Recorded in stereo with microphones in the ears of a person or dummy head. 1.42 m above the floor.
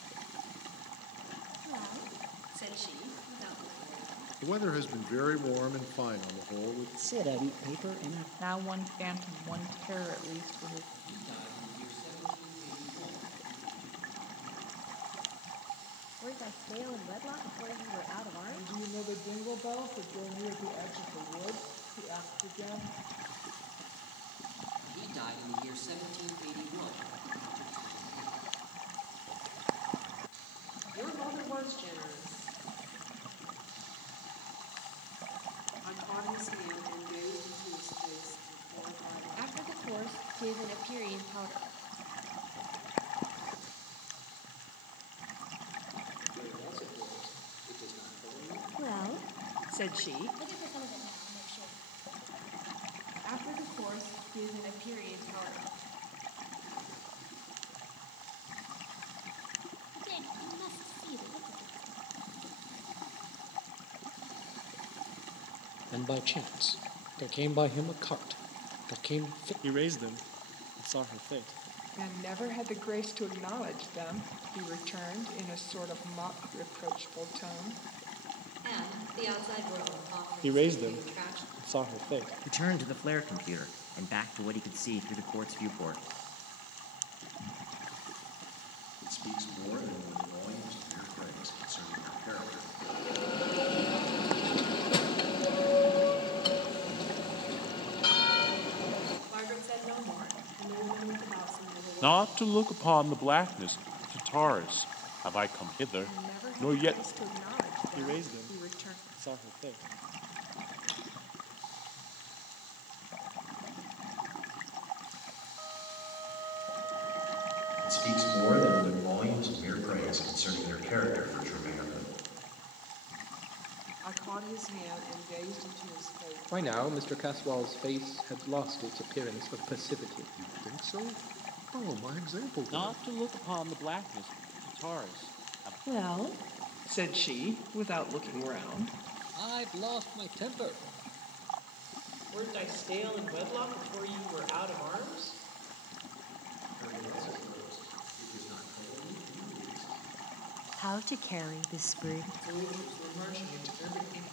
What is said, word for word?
said she, without looking around. The weather has been very warm and fine on the whole. With Sid, I'd eat paper and now one phantom, one terror at least with it. He died in the year seventeen eighty-one. Weren't I stale in wedlock before you were out of orange? Do you know the dingle bells that go near the edge of the woods? He asked again. He died in the year seventeen eighty-one. Your mother was generous. I caught his hand and gazed into his face with horrified eyes. After the course, gave an Empyrean powder. There was a course. It does not believe. Well, said she. I'll give her some of it now, make sure. After the course, gave an Empyrean powder. And by chance, there came by him a cart that came fit. He raised them and saw her fate. And never had the grace to acknowledge them, he returned in a sort of mock reproachful tone. And the outside world offered. He raised them and saw her fate. He turned to the flare computer and back to what he could see through the court's viewport. It speaks more than the volumes of your praise concerning your character. Not to look upon the blackness of Tartarus have I come hither, nor yet. He raised him, he returned, saw her face. It speaks more than the volumes of mere praise concerning their character for Tremaine. I caught his hand and gazed into his face. By now, Mister Caswell's face had lost its appearance of passivity. You think so? Follow my example. Not to look upon the blackness of Tartarus. Well, said she, without looking round. I've lost my temper. Weren't I stale in wedlock before you were out of arms? How to carry the sprig.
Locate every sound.
1.6 s a woman speaking: 75° right (ahead or behind), 3 m; by 4.3 s 50° right (ahead or behind), 4.5 m
4.4 s a man speaking: 65° left (ahead or behind), 1.1 m
7.0 s a man speaking: 35° right (ahead or behind), 1.0 m
8.4 s a woman speaking: 10° right (ahead or behind), 1.3 m
10.9 s a man speaking: 45° left (ahead or behind), 7.5 m
16.2 s a woman speaking: 15° left (ahead or behind), 1.2 m
18.5 s a woman speaking: 30° left (ahead or behind), 1.7 m
24.8 s a man speaking: 85° right, 4 m
30.9 s a woman speaking: 10° left (ahead or behind), 5 m
35.8 s a woman speaking: 60° left (ahead or behind), 3 m
39.4 s a woman speaking: 40° right (ahead or behind), 1.6 m
46.4 s a man speaking: 35° left (ahead or behind), 4.5 m
48.8 s a woman speaking: 45° left (ahead or behind), 1.0 m
50.4 s a woman speaking: 30° left (ahead or behind), 3 m
53.2 s a woman speaking: 60° right (ahead or behind), 3 m
60.0 s a woman speaking: 55° left (ahead or behind), 1.4 m
65.9 s a man speaking: 30° left (ahead or behind), 0.9 m
69.6 s a man speaking: 55° right (ahead or behind), 0.6 m
72.0 s a woman speaking: centre (ahead or behind), 1.8 m
78.6 s a woman speaking: 45° right (ahead or behind), 5 m
80.4 s a man speaking: 30° right (ahead or behind), 0.9 m
82.5 s a man speaking: 60° left (ahead or behind), 0.7 m
89.0 s a man speaking: 80° left, 3.5 m
92.8 s a bell: 25° left (ahead or behind), 1.3 m
99.3 s a woman speaking: 60° right (ahead or behind), 3.5 m
102.0 s a man speaking: 10° left (ahead or behind), 0.6 m
106.0 s a woman speaking: 70° left (ahead or behind), 1.4 m
108.0 s a man speaking: 40° right (ahead or behind), 0.6 m
110.9 s a clap: 35° left (ahead or behind), 2.5 m
115.6 s a flute: 15° right (ahead or behind), 0.8 m
117.8 s a man speaking: 55° left (ahead or behind), 8 m
124.0 s a woman speaking: centre (ahead or behind), 1.8 m
126.5 s a man speaking: centre (ahead or behind), 1.0 m
130.4 s a man speaking: 20° right (ahead or behind), 0.9 m
132.7 s a man speaking: centre (ahead or behind), 0.6 m
135.9 s a woman speaking: 5° left (ahead or behind), 1.6 m
139.3 s a man speaking: 30° right (ahead or behind), 0.9 m
142.3 s a woman speaking: 40° right (ahead or behind), 4 m
146.8 s a man speaking: 85° left, 8 m
150.8 s a woman speaking: 15° left (ahead or behind), 0.7 m
152.4 s a woman speaking: 55° left (ahead or behind), 5 m